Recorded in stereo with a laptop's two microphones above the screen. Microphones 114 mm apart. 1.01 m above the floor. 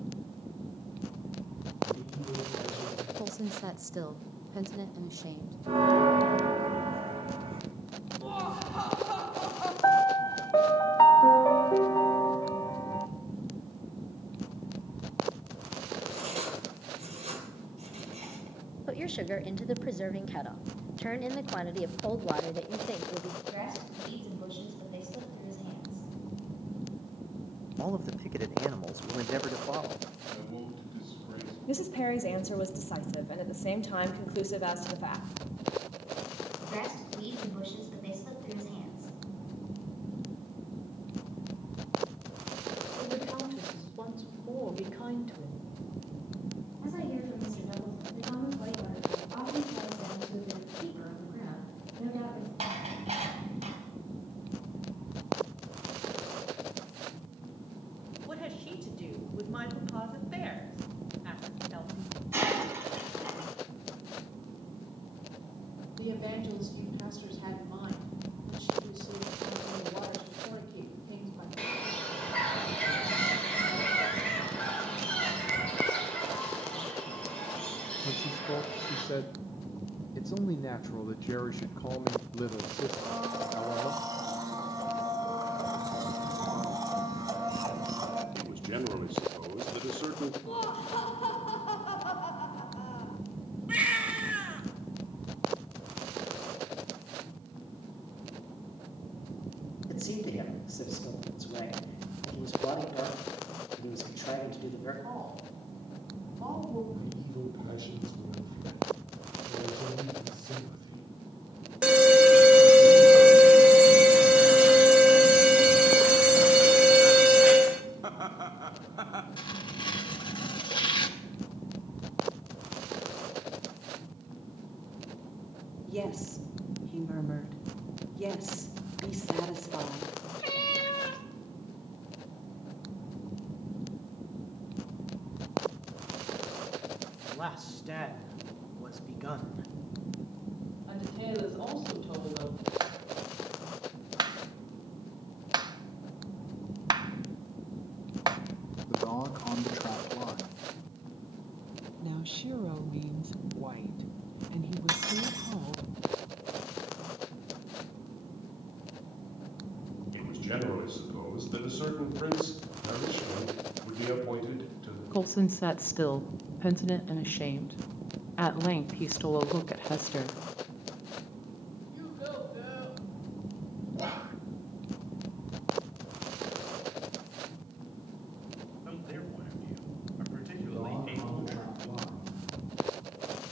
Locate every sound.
1.9 s a man speaking: 25° right (ahead or behind), 8.5 m
3.2 s a woman speaking: 30° right (ahead or behind), 0.7 m
5.7 s a bell: 50° right (ahead or behind), 1.7 m
8.2 s laughter: 5° right (ahead or behind), 3.5 m
9.8 s a piano: 30° left (ahead or behind), 0.7 m
16.1 s writing: 80° right, 3.5 m
18.9 s a woman speaking: 5° left (ahead or behind), 0.6 m
23.4 s a woman speaking: 40° right (ahead or behind), 5 m
27.8 s a man speaking: 25° right (ahead or behind), 0.6 m
30.3 s a man speaking: 50° right (ahead or behind), 7.5 m
31.7 s a woman speaking: 65° left (ahead or behind), 1.2 m
36.6 s a woman speaking: 10° right (ahead or behind), 8.5 m
43.0 s a woman speaking: 15° right (ahead or behind), 3 m
46.8 s a woman speaking: 35° right (ahead or behind), 8.5 m
52.6 s dishes clattering: 75° right (ahead or behind), 4 m
58.3 s a woman speaking: 10° right (ahead or behind), 1.2 m
62.3 s breaking glass: 20° right (ahead or behind), 1.9 m
66.0 s a woman speaking: 40° right (ahead or behind), 4.5 m
71.6 s a bird: 10° left (ahead or behind), 3 m
78.0 s a man speaking: 35° left (ahead or behind), 0.5 m
82.9 s a blender: 35° right (ahead or behind), 1.4 m
88.3 s a man speaking: 50° right (ahead or behind), 1.8 m
90.5 s laughter: 65° left (ahead or behind), 1.4 m
93.7 s a baby crying: 10° right (ahead or behind), 2.5 m
99.9 s a man speaking: 35° left (ahead or behind), 3 m
105.0 s a woman speaking: 30° right (ahead or behind), 6 m
106.9 s a man speaking: 40° right (ahead or behind), 4.5 m
111.8 s an alarm: 10° right (ahead or behind), 1.3 m
118.0 s laughter: 35° right (ahead or behind), 0.8 m
119.4 s tearing paper: 45° left (ahead or behind), 1.1 m
125.9 s a woman speaking: centre (ahead or behind), 1.8 m
130.4 s a cat meowing: 40° left (ahead or behind), 0.8 m
137.2 s a man speaking: 5° right (ahead or behind), 1.3 m
140.9 s a woman speaking: 45° right (ahead or behind), 7 m
142.8 s a clap: 40° right (ahead or behind), 0.5 m
148.9 s a man speaking: 30° left (ahead or behind), 1.4 m
152.0 s a woman speaking: 55° right (ahead or behind), 0.5 m
154.9 s cutlery clinking: 30° right (ahead or behind), 0.6 m
160.1 s a man speaking: 45° right (ahead or behind), 5.5 m
165.1 s a woman speaking: 15° left (ahead or behind), 0.7 m
171.9 s a child speaking: 35° right (ahead or behind), 6 m
173.9 s whispering: 30° right (ahead or behind), 1.5 m
178.8 s a man speaking: 10° right (ahead or behind), 5.5 m
180.6 s a man speaking: 35° right (ahead or behind), 5 m